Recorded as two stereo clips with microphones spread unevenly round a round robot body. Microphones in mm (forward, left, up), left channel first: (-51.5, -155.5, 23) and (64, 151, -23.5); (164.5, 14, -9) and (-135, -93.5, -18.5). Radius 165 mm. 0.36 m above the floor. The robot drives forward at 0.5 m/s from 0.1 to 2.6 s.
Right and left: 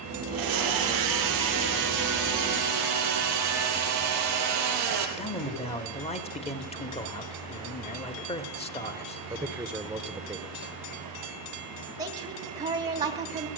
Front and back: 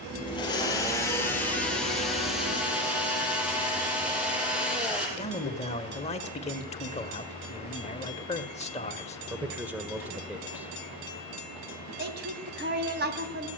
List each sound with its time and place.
0.3 s a blender: 95° left, 4 m; by 5.1 s 115° left, 4 m
5.2 s a man speaking: 40° right, 1.7 m
9.3 s a man speaking: 125° left, 1.5 m
12.0 s a woman speaking: 140° left, 3 m